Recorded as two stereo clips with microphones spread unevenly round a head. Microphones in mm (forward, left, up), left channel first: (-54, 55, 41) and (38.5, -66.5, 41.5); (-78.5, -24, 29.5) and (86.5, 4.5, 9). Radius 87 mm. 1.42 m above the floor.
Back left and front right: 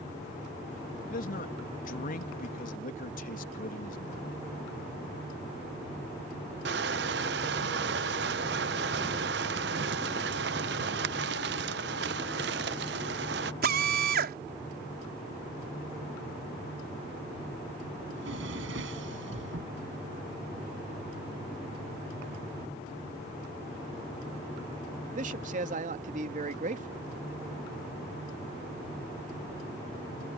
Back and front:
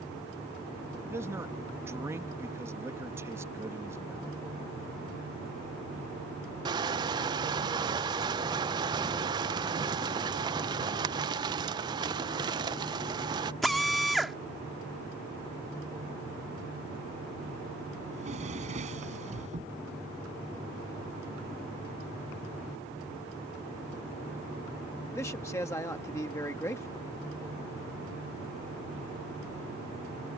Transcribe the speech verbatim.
He does not drink because liquor tastes good in his mouth. Bishop says I ought to be very grateful.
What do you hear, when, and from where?
1.1 s a man speaking: 85° left
6.7 s crushing: 60° right
13.6 s a drill: 80° right
18.1 s a drawer: 45° right
25.1 s a man speaking: 95° right